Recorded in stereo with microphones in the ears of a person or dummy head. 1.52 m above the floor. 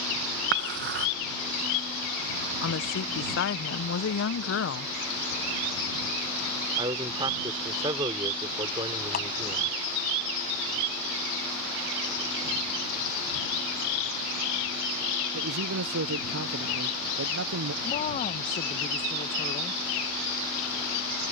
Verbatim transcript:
On the seat beside him was a young girl. I was in practice for several years before joining the museum. It was even asserted confidently that nothing but Mom, said the biggest little turtle.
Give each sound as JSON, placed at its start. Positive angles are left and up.
{"t": 0.5, "sound": "dishes clattering", "side_deg": -50}
{"t": 2.6, "sound": "a woman speaking", "side_deg": 75}
{"t": 6.8, "sound": "a man speaking", "side_deg": -25}
{"t": 9.1, "sound": "a clap", "side_deg": 55}
{"t": 15.3, "sound": "a man speaking", "side_deg": -70}
{"t": 17.8, "sound": "a woman speaking", "side_deg": 35}